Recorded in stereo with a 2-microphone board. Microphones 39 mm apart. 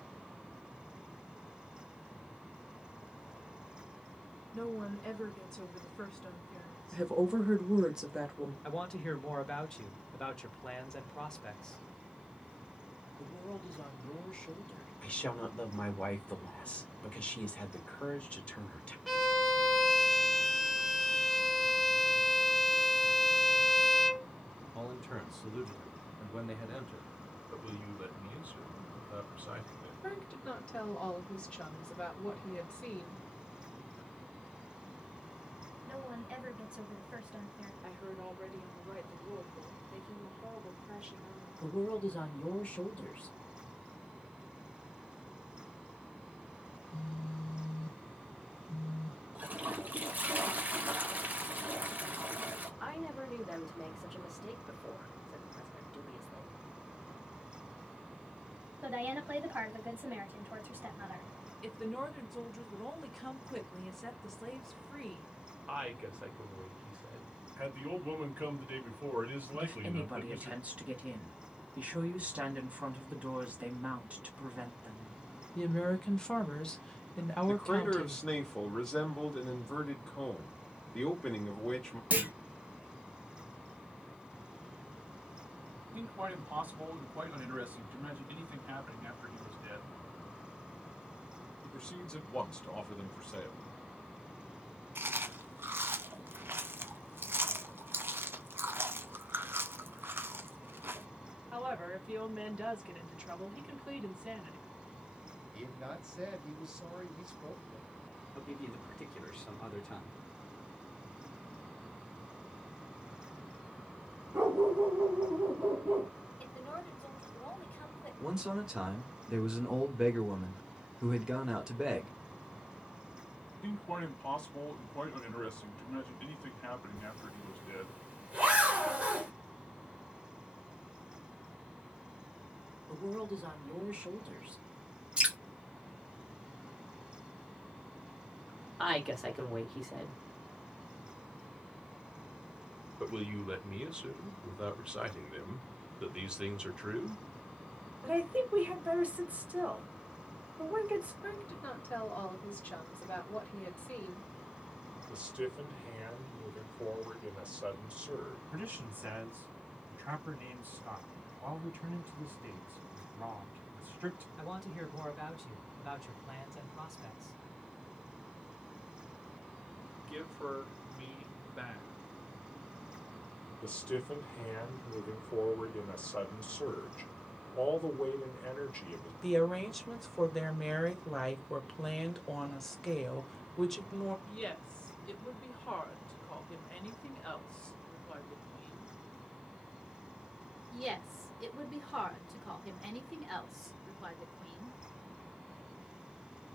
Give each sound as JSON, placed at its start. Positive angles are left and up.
{"t": 4.5, "sound": "a woman speaking", "side_deg": 15, "distance_m": 1.7}
{"t": 6.9, "sound": "a woman speaking", "side_deg": -20, "distance_m": 0.8}
{"t": 8.6, "sound": "a man speaking", "side_deg": 15, "distance_m": 0.8}
{"t": 13.2, "sound": "a man speaking", "side_deg": 25, "distance_m": 1.0}
{"t": 15.0, "sound": "a woman speaking", "side_deg": 30, "distance_m": 1.3}
{"t": 19.1, "sound": "a violin", "side_deg": 0, "distance_m": 0.6}
{"t": 24.8, "sound": "a man speaking", "side_deg": -5, "distance_m": 0.9}
{"t": 27.5, "sound": "a man speaking", "side_deg": -45, "distance_m": 1.9}
{"t": 30.0, "sound": "a woman speaking", "side_deg": 25, "distance_m": 1.3}
{"t": 35.9, "sound": "a woman speaking", "side_deg": -30, "distance_m": 1.5}
{"t": 37.8, "sound": "a woman speaking", "side_deg": -20, "distance_m": 1.4}
{"t": 41.6, "sound": "a man speaking", "side_deg": 35, "distance_m": 1.0}
{"t": 46.7, "sound": "a phone buzzing", "side_deg": 25, "distance_m": 1.0}
{"t": 49.4, "sound": "a toilet flushing", "side_deg": -50, "distance_m": 0.8}
{"t": 52.8, "sound": "a woman speaking", "side_deg": 0, "distance_m": 0.9}
{"t": 58.8, "sound": "a woman speaking", "side_deg": -60, "distance_m": 1.9}
{"t": 61.6, "sound": "a woman speaking", "side_deg": 5, "distance_m": 0.8}
{"t": 65.7, "sound": "a woman speaking", "side_deg": -30, "distance_m": 1.4}
{"t": 67.6, "sound": "a man speaking", "side_deg": -45, "distance_m": 1.8}
{"t": 69.5, "sound": "a woman speaking", "side_deg": -40, "distance_m": 1.9}
{"t": 75.5, "sound": "a woman speaking", "side_deg": 20, "distance_m": 0.8}
{"t": 77.5, "sound": "a man speaking", "side_deg": 15, "distance_m": 1.1}
{"t": 82.1, "sound": "a clunk", "side_deg": -50, "distance_m": 1.4}
{"t": 85.9, "sound": "a man speaking", "side_deg": -50, "distance_m": 2.0}
{"t": 91.6, "sound": "a man speaking", "side_deg": 20, "distance_m": 1.0}
{"t": 95.0, "sound": "chewing", "side_deg": -75, "distance_m": 0.5}
{"t": 101.5, "sound": "a woman speaking", "side_deg": -30, "distance_m": 1.6}
{"t": 105.5, "sound": "a man speaking", "side_deg": -20, "distance_m": 1.2}
{"t": 108.3, "sound": "a man speaking", "side_deg": 15, "distance_m": 0.9}
{"t": 114.3, "sound": "a dog barking", "side_deg": -80, "distance_m": 0.9}
{"t": 116.4, "sound": "a woman speaking", "side_deg": 40, "distance_m": 1.8}
{"t": 118.2, "sound": "a man speaking", "side_deg": -20, "distance_m": 1.1}
{"t": 123.6, "sound": "a man speaking", "side_deg": 30, "distance_m": 1.5}
{"t": 127.0, "sound": "a zipper", "side_deg": -30, "distance_m": 1.6}
{"t": 132.9, "sound": "a man speaking", "side_deg": -35, "distance_m": 1.4}
{"t": 135.2, "sound": "dripping", "side_deg": -30, "distance_m": 1.5}
{"t": 138.8, "sound": "a woman speaking", "side_deg": 0, "distance_m": 1.0}
{"t": 143.0, "sound": "a man speaking", "side_deg": -25, "distance_m": 1.0}
{"t": 148.0, "sound": "a woman speaking", "side_deg": -45, "distance_m": 1.2}
{"t": 151.2, "sound": "a woman speaking", "side_deg": 45, "distance_m": 1.4}
{"t": 155.1, "sound": "a man speaking", "side_deg": -30, "distance_m": 1.6}
{"t": 158.5, "sound": "a man speaking", "side_deg": -60, "distance_m": 1.9}
{"t": 164.4, "sound": "a man speaking", "side_deg": -5, "distance_m": 1.6}
{"t": 170.1, "sound": "a man speaking", "side_deg": -15, "distance_m": 0.9}
{"t": 173.6, "sound": "a man speaking", "side_deg": 30, "distance_m": 1.0}
{"t": 179.2, "sound": "a woman speaking", "side_deg": 5, "distance_m": 1.0}
{"t": 184.2, "sound": "a woman speaking", "side_deg": 25, "distance_m": 1.0}
{"t": 190.7, "sound": "a woman speaking", "side_deg": -5, "distance_m": 1.2}